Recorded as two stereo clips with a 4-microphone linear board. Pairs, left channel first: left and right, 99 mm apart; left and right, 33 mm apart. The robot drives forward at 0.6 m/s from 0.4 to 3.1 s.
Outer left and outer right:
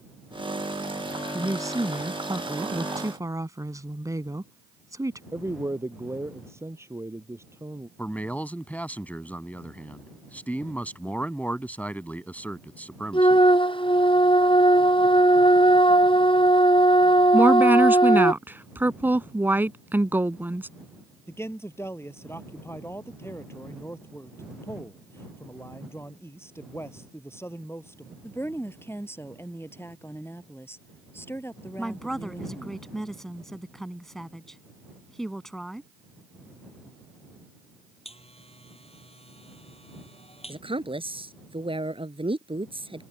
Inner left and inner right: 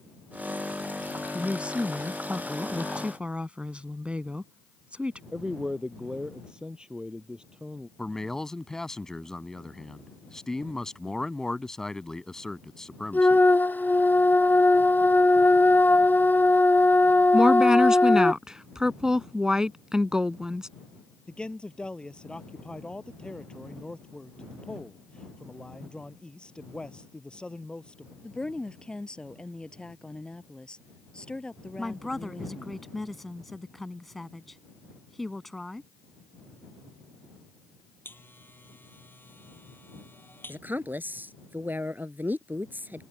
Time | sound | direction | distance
1.3 | a woman speaking | 35° right (ahead or behind) | ?
5.3 | a man speaking | 25° right (ahead or behind) | ?
8.0 | a man speaking | 15° left (ahead or behind) | ?
13.1 | a flute | 60° left (ahead or behind) | ?
17.3 | a woman speaking | 20° right (ahead or behind) | ?
21.3 | a man speaking | 25° left (ahead or behind) | ?
28.2 | a woman speaking | 25° left (ahead or behind) | ?
31.8 | a woman speaking | 5° left (ahead or behind) | ?
38.0 | a buzzer | 75° left (ahead or behind) | ?
40.5 | a woman speaking | 60° right (ahead or behind) | ?